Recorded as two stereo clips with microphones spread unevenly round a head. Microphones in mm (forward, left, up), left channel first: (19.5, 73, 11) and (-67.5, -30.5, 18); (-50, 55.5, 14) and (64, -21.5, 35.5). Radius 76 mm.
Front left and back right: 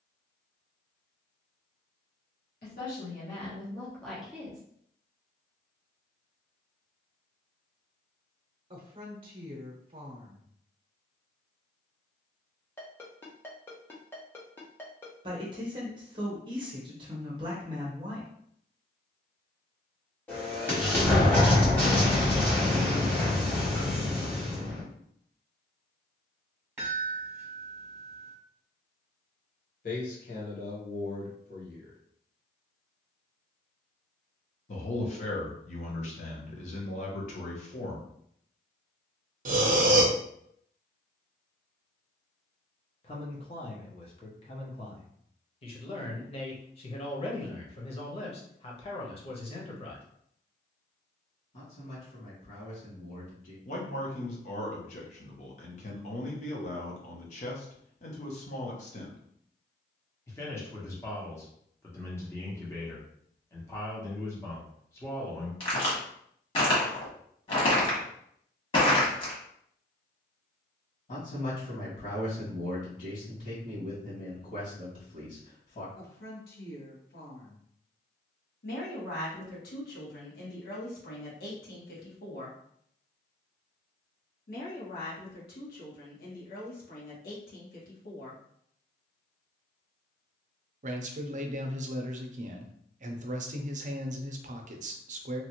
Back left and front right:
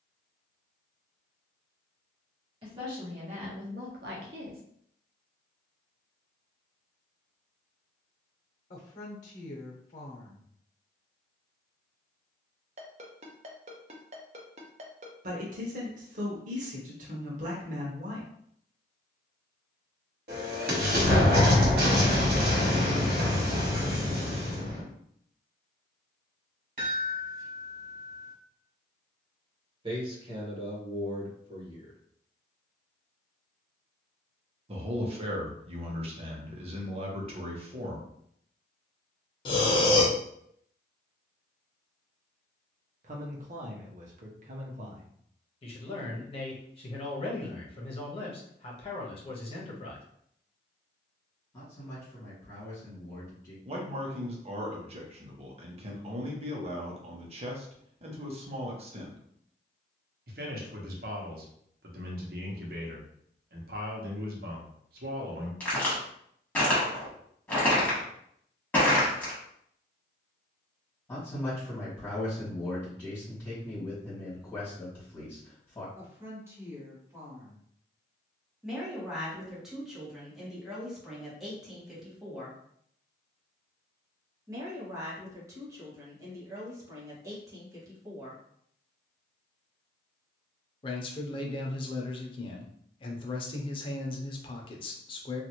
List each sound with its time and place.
2.6 s a woman speaking: 15° left, 1.2 m; by 4.6 s 60° right, 0.9 m
8.7 s a woman speaking: straight behind, 0.8 m
12.8 s a ringtone: 25° right, 0.6 m
15.2 s a man speaking: 70° right, 0.8 m
20.3 s an explosion: 30° right, 1.2 m
26.8 s a chime: 55° right, 1.5 m
29.8 s a man speaking: 20° left, 1.4 m
34.7 s a man speaking: 15° left, 1.0 m
39.5 s breathing: 155° right, 0.6 m
43.0 s a man speaking: straight ahead, 0.9 m
45.6 s a man speaking: 95° left, 1.2 m
51.5 s a man speaking: 85° left, 1.9 m
53.6 s a man speaking: 10° left, 1.0 m
60.3 s a man speaking: 25° right, 0.9 m
65.6 s a crack: 60° left, 1.4 m
71.1 s a man speaking: 80° left, 1.8 m
76.0 s a woman speaking: 40° left, 1.5 m
78.6 s a woman speaking: 55° left, 1.5 m
84.5 s a woman speaking: 35° left, 1.5 m
90.8 s a man speaking: 160° right, 0.6 m